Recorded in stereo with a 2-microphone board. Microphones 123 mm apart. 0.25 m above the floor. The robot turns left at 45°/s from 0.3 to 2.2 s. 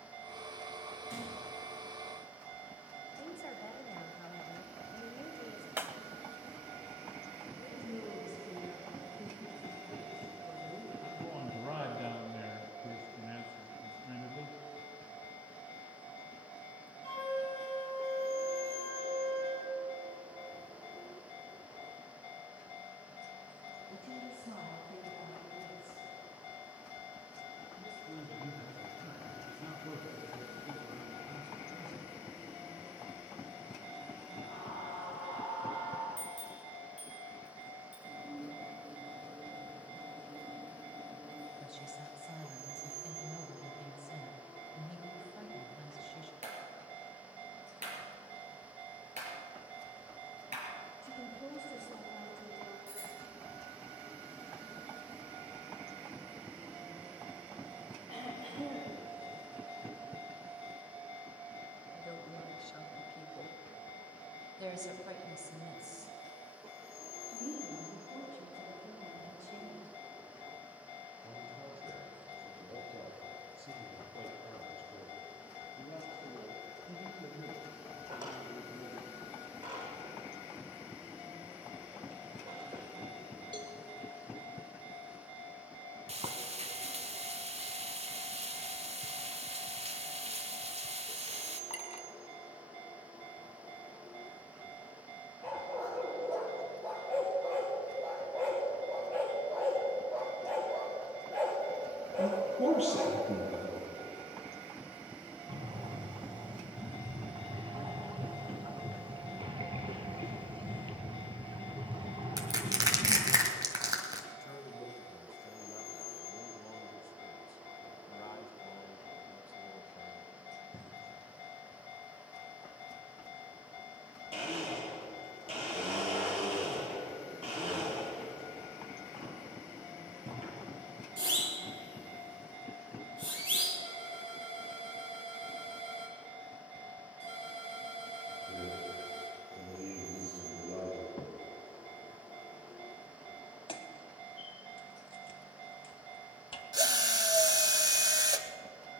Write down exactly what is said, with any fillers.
Things are better now, however, and a new day is ahead. I'm going to ride down there, Christian, answered constrainedly. The tender smile faded out of her face. This food you have a time. It's not perfect. But she sat silent as if thinking over what he had said, and he grew frightened lest she should. To compose herself after the doctor. I don't like shocking people. There is a brightness in this. Really, the portraits of everyone had changed. On the contrary, from the walked out, seeing the quite proud of his work. He left the world, he went to admit that he was moving. Of course I do that. Charlie looked at her, standing up now, and moved along with his spirits. Her eyes glowing, her lips a little trembling.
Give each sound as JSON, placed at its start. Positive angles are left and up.
{"t": 1.1, "sound": "a gunshot", "side_deg": 20, "distance_m": 3.5}
{"t": 3.2, "sound": "a woman speaking", "side_deg": 20, "distance_m": 1.0}
{"t": 5.8, "sound": "breaking glass", "side_deg": -15, "distance_m": 0.8}
{"t": 7.6, "sound": "a woman speaking", "side_deg": -35, "distance_m": 4.5}
{"t": 11.0, "sound": "a man speaking", "side_deg": -15, "distance_m": 1.3}
{"t": 17.0, "sound": "a flute", "side_deg": -60, "distance_m": 5.5}
{"t": 23.9, "sound": "a woman speaking", "side_deg": -50, "distance_m": 2.5}
{"t": 27.8, "sound": "a man speaking", "side_deg": -35, "distance_m": 2.5}
{"t": 34.4, "sound": "a scream", "side_deg": -40, "distance_m": 4.5}
{"t": 36.2, "sound": "a bell", "side_deg": -65, "distance_m": 5.0}
{"t": 38.0, "sound": "dishes clattering", "side_deg": -40, "distance_m": 2.0}
{"t": 41.6, "sound": "a woman speaking", "side_deg": -5, "distance_m": 1.5}
{"t": 46.4, "sound": "a clap", "side_deg": -75, "distance_m": 4.5}
{"t": 51.0, "sound": "a woman speaking", "side_deg": -20, "distance_m": 4.5}
{"t": 52.9, "sound": "a bicycle bell", "side_deg": -85, "distance_m": 7.0}
{"t": 58.1, "sound": "throat clearing", "side_deg": -50, "distance_m": 5.0}
{"t": 61.9, "sound": "a woman speaking", "side_deg": 5, "distance_m": 1.0}
{"t": 64.6, "sound": "a woman speaking", "side_deg": -35, "distance_m": 1.3}
{"t": 67.3, "sound": "a woman speaking", "side_deg": -70, "distance_m": 5.0}
{"t": 71.2, "sound": "a man speaking", "side_deg": -50, "distance_m": 4.5}
{"t": 75.8, "sound": "a man speaking", "side_deg": -35, "distance_m": 2.5}
{"t": 78.1, "sound": "a drawer", "side_deg": -40, "distance_m": 4.0}
{"t": 83.5, "sound": "a cowbell", "side_deg": -40, "distance_m": 1.7}
{"t": 86.1, "sound": "frying", "side_deg": -60, "distance_m": 0.9}
{"t": 91.7, "sound": "a clink", "side_deg": 60, "distance_m": 1.3}
{"t": 95.4, "sound": "a dog barking", "side_deg": -25, "distance_m": 7.0}
{"t": 102.2, "sound": "a man speaking", "side_deg": -70, "distance_m": 3.0}
{"t": 105.5, "sound": "breathing", "side_deg": -45, "distance_m": 1.2}
{"t": 112.4, "sound": "crushing", "side_deg": -30, "distance_m": 1.7}
{"t": 114.3, "sound": "a man speaking", "side_deg": 30, "distance_m": 1.1}
{"t": 120.7, "sound": "an explosion", "side_deg": -25, "distance_m": 2.0}
{"t": 124.3, "sound": "a blender", "side_deg": -55, "distance_m": 3.5}
{"t": 131.2, "sound": "a siren", "side_deg": -45, "distance_m": 4.5}
{"t": 133.8, "sound": "a ringtone", "side_deg": -70, "distance_m": 3.5}
{"t": 138.3, "sound": "a man speaking", "side_deg": -70, "distance_m": 6.5}
{"t": 141.2, "sound": "a crack", "side_deg": 45, "distance_m": 0.7}
{"t": 146.7, "sound": "a drill", "side_deg": -35, "distance_m": 0.7}